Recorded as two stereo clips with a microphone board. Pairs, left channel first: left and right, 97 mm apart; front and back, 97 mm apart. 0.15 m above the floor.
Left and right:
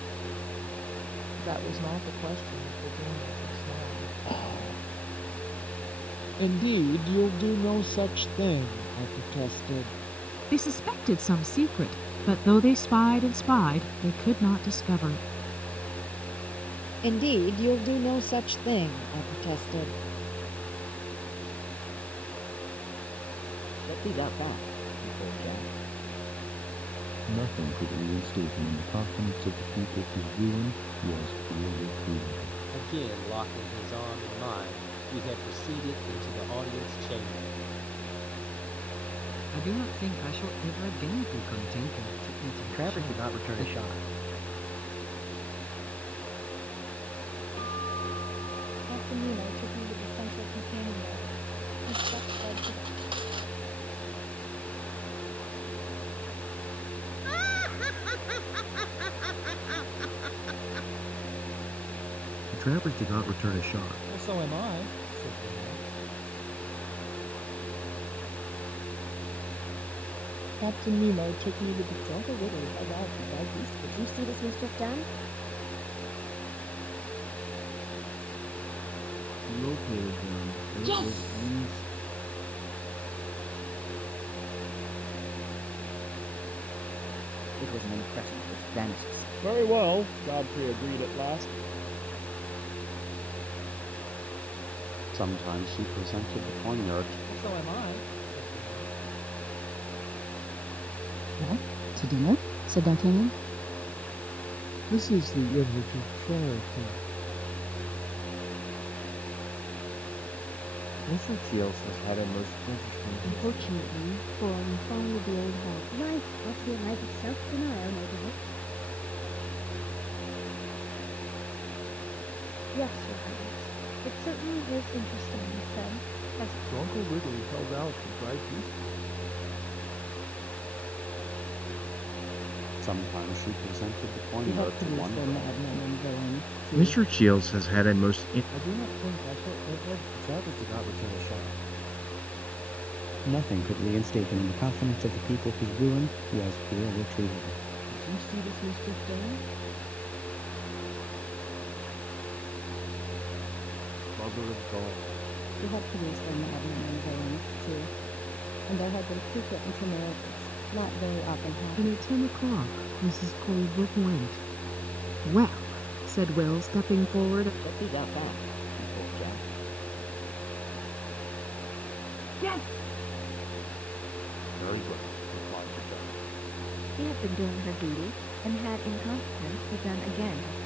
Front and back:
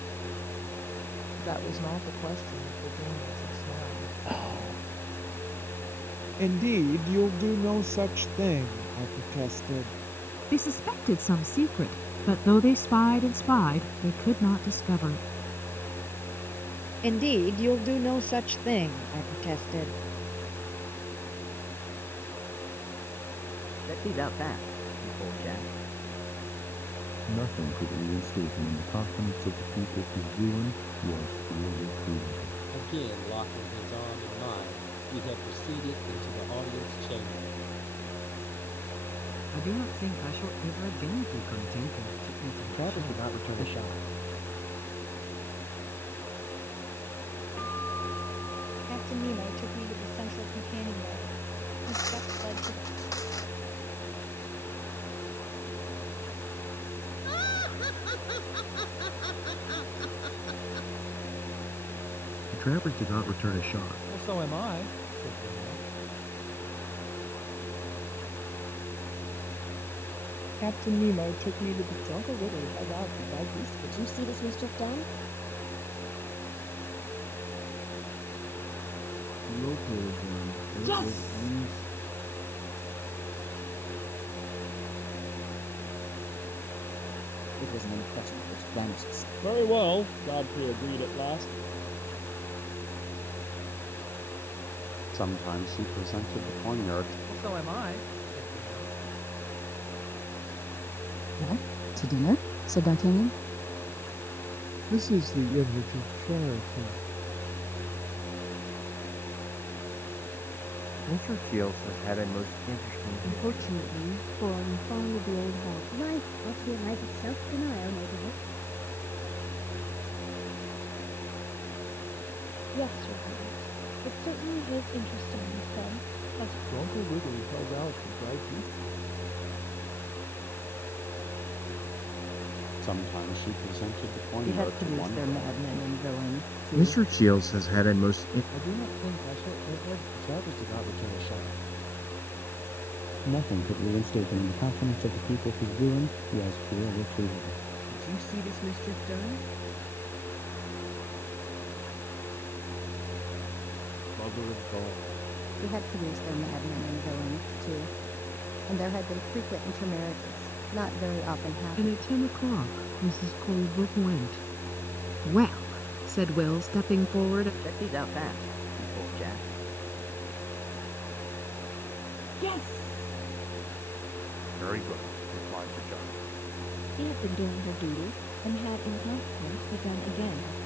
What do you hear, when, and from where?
1.4 s a woman speaking: 50° right; by 4.1 s 55° right
4.3 s whispering: 105° left
6.4 s a woman speaking: 120° left
10.5 s a woman speaking: 25° left
17.0 s a woman speaking: 75° left
23.9 s a man speaking: 70° left
27.3 s a man speaking: 60° right
32.7 s a man speaking: 5° right
39.5 s a man speaking: 30° left
42.7 s a man speaking: 20° right
47.6 s a guitar: 65° left
48.9 s a woman speaking: 90° right
51.9 s cutlery clinking: 55° right
57.2 s laughter: 15° left
62.5 s a man speaking: 55° right
64.1 s a man speaking: 75° right
70.6 s a woman speaking: 60° right
72.0 s a man speaking: 90° left
73.8 s a woman speaking: 15° right
79.5 s a man speaking: straight ahead
80.8 s a woman speaking: 65° right
87.6 s a man speaking: 15° right
89.4 s a man speaking: 30° right
95.1 s a man speaking: 55° right
97.3 s a man speaking: 100° left
101.4 s a woman speaking: 50° right
104.9 s a man speaking: 135° left
111.1 s a man speaking: 70° left
113.2 s a woman speaking: 60° left
115.9 s a woman speaking: 45° left
122.7 s a woman speaking: 30° left
126.7 s a man speaking: 5° right
132.8 s a man speaking: 35° right
134.5 s a woman speaking: 95° left
136.8 s a man speaking: 15° left
138.5 s a man speaking: 10° right
140.2 s a man speaking: 30° right
143.2 s a man speaking: 5° left
147.9 s a woman speaking: 85° right
154.2 s a man speaking: 25° right
155.6 s a woman speaking: 90° left
161.8 s a woman speaking: 65° right
165.2 s a woman speaking: 100° right
167.6 s a man speaking: 105° left
172.4 s a woman speaking: 15° left
174.6 s a man speaking: 105° left
177.0 s a woman speaking: 10° right